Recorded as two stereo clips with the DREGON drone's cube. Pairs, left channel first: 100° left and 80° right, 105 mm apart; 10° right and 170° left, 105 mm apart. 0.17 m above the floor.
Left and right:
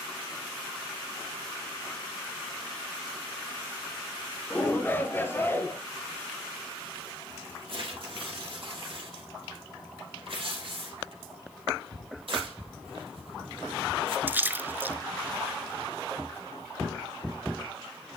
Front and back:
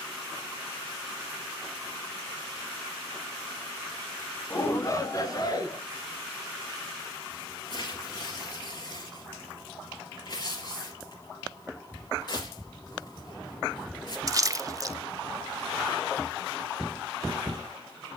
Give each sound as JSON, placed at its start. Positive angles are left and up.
{"t": 4.5, "sound": "a shout", "azimuth_deg": 40, "distance_m": 1.2}
{"t": 7.7, "sound": "tearing paper", "azimuth_deg": -55, "distance_m": 3.0}
{"t": 14.3, "sound": "a splash", "azimuth_deg": -145, "distance_m": 0.6}